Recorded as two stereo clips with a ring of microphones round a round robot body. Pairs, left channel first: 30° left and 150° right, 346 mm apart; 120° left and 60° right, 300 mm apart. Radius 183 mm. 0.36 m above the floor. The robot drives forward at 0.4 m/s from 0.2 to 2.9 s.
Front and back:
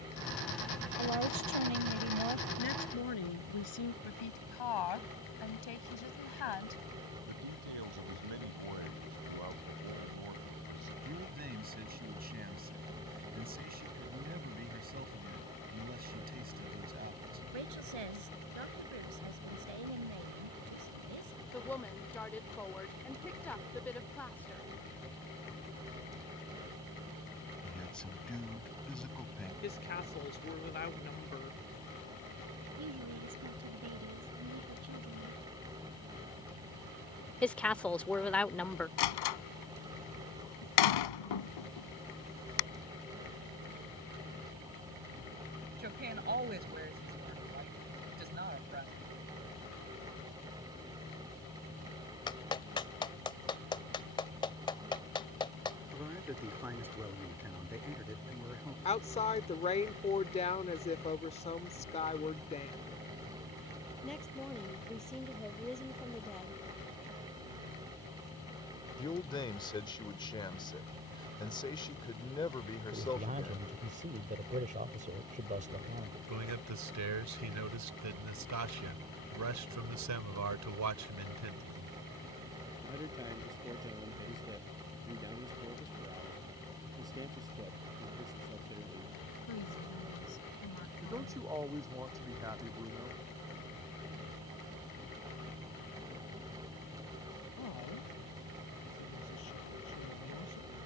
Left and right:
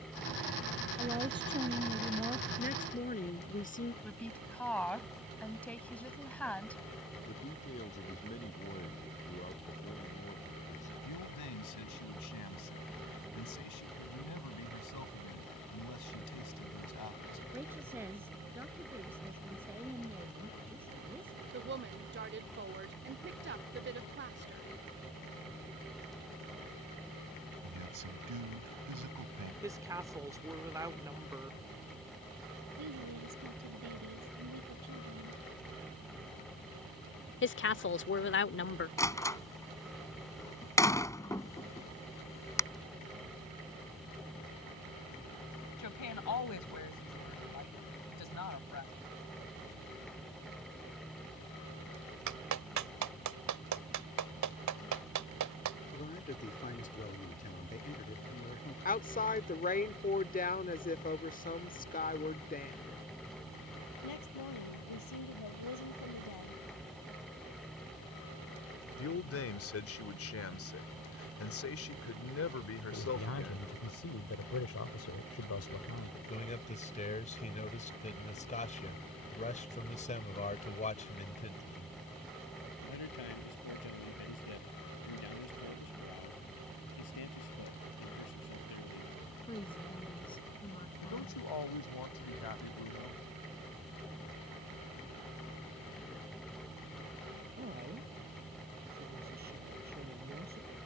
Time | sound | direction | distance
1.0 | a woman speaking | 135° right | ?
2.6 | a woman speaking | 55° left | ?
4.0 | a woman speaking | 35° left | ?
7.2 | a man speaking | 170° right | ?
11.0 | a man speaking | 145° left | ?
17.5 | a woman speaking | 145° right | ?
21.5 | a woman speaking | 55° right | ?
27.6 | a man speaking | 60° right | ?
29.6 | a woman speaking | 10° left | ?
32.8 | a woman speaking | 105° right | ?
37.4 | a woman speaking | 115° left | ?
39.0 | a door slam | 40° left | ?
45.8 | a woman speaking | 150° left | ?
52.3 | a clap | 45° right | ?
55.9 | a man speaking | 135° left | ?
58.9 | a woman speaking | 85° left | ?
64.0 | a woman speaking | 120° left | ?
69.0 | a man speaking | 105° left | ?
72.9 | a man speaking | 145° left | ?
76.3 | a man speaking | 175° right | ?
82.8 | a man speaking | 130° left | ?
89.4 | a woman speaking | 45° left | ?
91.0 | a man speaking | 130° left | ?
97.6 | a woman speaking | straight ahead | ?